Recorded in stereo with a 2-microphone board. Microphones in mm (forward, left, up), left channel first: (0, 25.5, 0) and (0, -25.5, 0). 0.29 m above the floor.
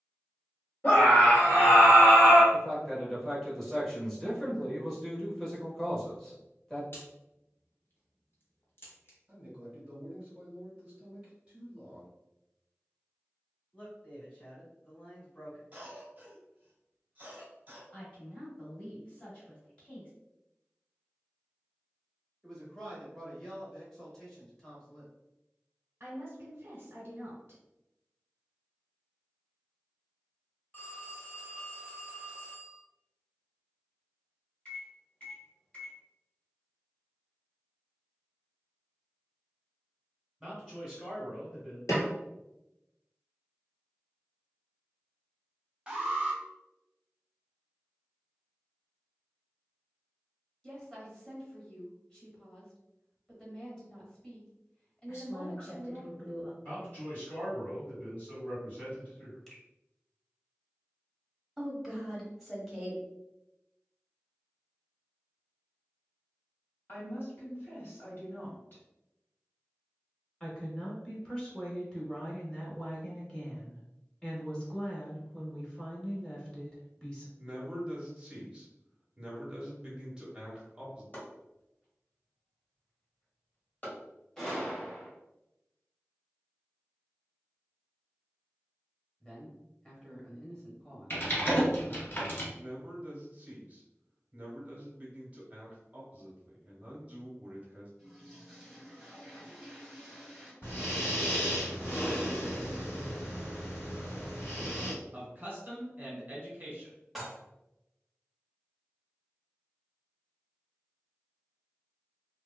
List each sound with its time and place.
0.8 s a scream: 25° left (ahead or behind), 1.4 m; by 2.4 s 40° left (ahead or behind), 1.5 m
2.5 s a man speaking: 10° left (ahead or behind), 1.1 m
6.9 s a crack: 55° left (ahead or behind), 0.8 m
9.3 s a man speaking: 20° right (ahead or behind), 1.3 m
13.7 s a man speaking: 30° left (ahead or behind), 1.7 m
15.7 s a cough: 30° right (ahead or behind), 1.1 m
17.9 s a woman speaking: 30° left (ahead or behind), 1.5 m
22.4 s a man speaking: 15° left (ahead or behind), 1.1 m
26.0 s a woman speaking: 40° right (ahead or behind), 1.1 m
30.7 s a phone ringing: 40° left (ahead or behind), 1.2 m
34.6 s a microwave: 25° left (ahead or behind), 1.0 m
40.4 s a man speaking: centre (ahead or behind), 1.5 m
41.9 s a snare drum: 85° left, 1.0 m
45.9 s an alarm: 20° right (ahead or behind), 0.9 m
50.6 s a woman speaking: 15° left (ahead or behind), 1.1 m
55.1 s a woman speaking: 55° left (ahead or behind), 1.4 m
56.6 s a man speaking: 35° left (ahead or behind), 1.8 m
59.5 s a finger snap: 10° left (ahead or behind), 1.0 m
61.6 s a woman speaking: centre (ahead or behind), 1.2 m
66.9 s a woman speaking: 45° left (ahead or behind), 1.3 m
70.4 s a woman speaking: 20° left (ahead or behind), 1.0 m
77.4 s a man speaking: 15° right (ahead or behind), 0.9 m
81.1 s chopping: 35° left (ahead or behind), 1.7 m
84.4 s a gunshot: 15° left (ahead or behind), 1.0 m
89.2 s a man speaking: 15° left (ahead or behind), 1.1 m
91.1 s typing on a keyboard: 45° left (ahead or behind), 1.1 m
92.5 s a man speaking: 25° right (ahead or behind), 1.1 m
98.0 s a toilet flushing: centre (ahead or behind), 1.8 m
100.6 s breathing: 45° left (ahead or behind), 1.9 m
105.1 s a man speaking: 35° right (ahead or behind), 1.2 m
107.2 s dishes clattering: centre (ahead or behind), 0.8 m